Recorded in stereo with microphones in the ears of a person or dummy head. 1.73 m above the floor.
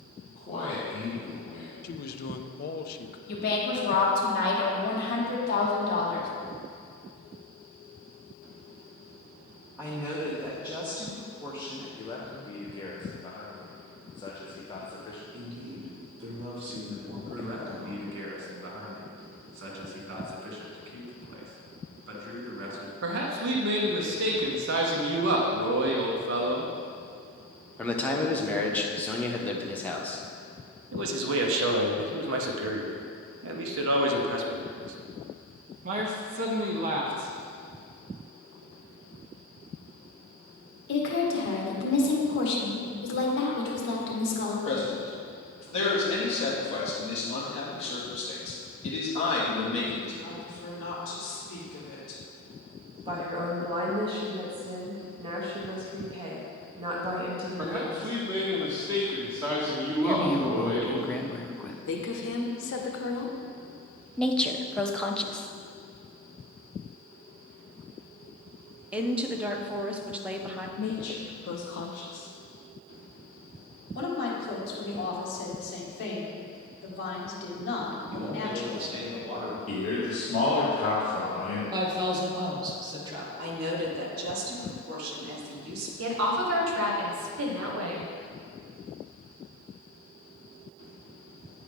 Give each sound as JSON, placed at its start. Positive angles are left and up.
{"t": 0.2, "sound": "a man speaking", "side_deg": 35, "distance_m": 1.6}
{"t": 1.8, "sound": "a man speaking", "side_deg": 55, "distance_m": 0.5}
{"t": 3.3, "sound": "a woman speaking", "side_deg": 55, "distance_m": 1.8}
{"t": 9.8, "sound": "a woman speaking", "side_deg": -10, "distance_m": 0.7}
{"t": 12.0, "sound": "a man speaking", "side_deg": 25, "distance_m": 0.7}
{"t": 15.3, "sound": "a man speaking", "side_deg": -40, "distance_m": 2.5}
{"t": 17.4, "sound": "a man speaking", "side_deg": -75, "distance_m": 2.0}
{"t": 23.0, "sound": "a man speaking", "side_deg": -65, "distance_m": 0.8}
{"t": 27.8, "sound": "a man speaking", "side_deg": 10, "distance_m": 1.0}
{"t": 30.9, "sound": "a man speaking", "side_deg": -85, "distance_m": 1.0}
{"t": 35.8, "sound": "a man speaking", "side_deg": -35, "distance_m": 0.7}
{"t": 40.9, "sound": "a woman speaking", "side_deg": 75, "distance_m": 1.6}
{"t": 44.6, "sound": "a man speaking", "side_deg": 35, "distance_m": 2.5}
{"t": 50.2, "sound": "a woman speaking", "side_deg": 50, "distance_m": 2.0}
{"t": 53.0, "sound": "a woman speaking", "side_deg": -25, "distance_m": 0.8}
{"t": 57.6, "sound": "a man speaking", "side_deg": -10, "distance_m": 0.9}
{"t": 60.0, "sound": "a man speaking", "side_deg": 10, "distance_m": 0.7}
{"t": 61.9, "sound": "a woman speaking", "side_deg": 70, "distance_m": 1.0}
{"t": 64.2, "sound": "a woman speaking", "side_deg": 5, "distance_m": 0.6}
{"t": 68.9, "sound": "a woman speaking", "side_deg": -10, "distance_m": 0.7}
{"t": 70.8, "sound": "a woman speaking", "side_deg": 65, "distance_m": 0.7}
{"t": 74.0, "sound": "a woman speaking", "side_deg": 65, "distance_m": 1.8}
{"t": 78.1, "sound": "a man speaking", "side_deg": -35, "distance_m": 2.0}
{"t": 79.7, "sound": "a man speaking", "side_deg": 40, "distance_m": 1.5}
{"t": 81.7, "sound": "a man speaking", "side_deg": -25, "distance_m": 1.5}
{"t": 83.4, "sound": "a woman speaking", "side_deg": -60, "distance_m": 1.7}
{"t": 86.0, "sound": "a woman speaking", "side_deg": -80, "distance_m": 1.3}